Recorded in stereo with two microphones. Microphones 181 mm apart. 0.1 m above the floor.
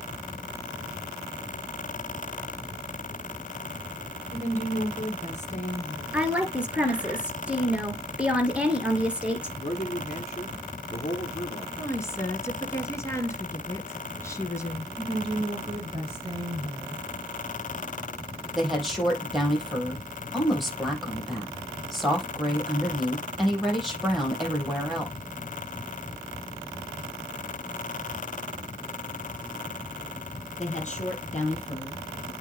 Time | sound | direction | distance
4.3 | a woman speaking | 40° left (ahead or behind) | 2.0 m
6.1 | a woman speaking | 5° right (ahead or behind) | 2 m
9.6 | a man speaking | 40° left (ahead or behind) | 2.0 m
11.8 | a woman speaking | 15° left (ahead or behind) | 1.6 m
15.0 | a woman speaking | 25° right (ahead or behind) | 1.9 m
18.6 | a woman speaking | centre (ahead or behind) | 3.5 m
30.6 | a woman speaking | 40° left (ahead or behind) | 3 m